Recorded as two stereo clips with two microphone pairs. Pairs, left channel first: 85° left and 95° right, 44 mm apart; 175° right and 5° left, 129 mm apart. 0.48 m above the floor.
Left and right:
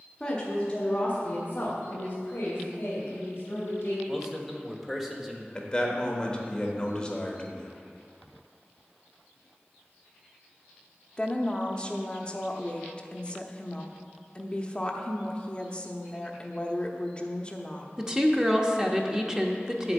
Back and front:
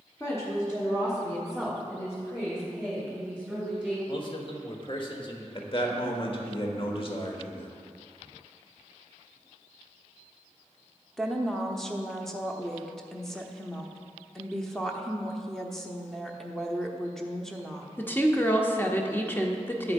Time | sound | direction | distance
0.2 | a woman speaking | 150° left | 1.4 m
4.1 | a man speaking | 170° right | 1.0 m
5.5 | a man speaking | 150° left | 1.2 m
11.2 | a woman speaking | 105° left | 0.7 m
18.0 | a woman speaking | 140° right | 0.7 m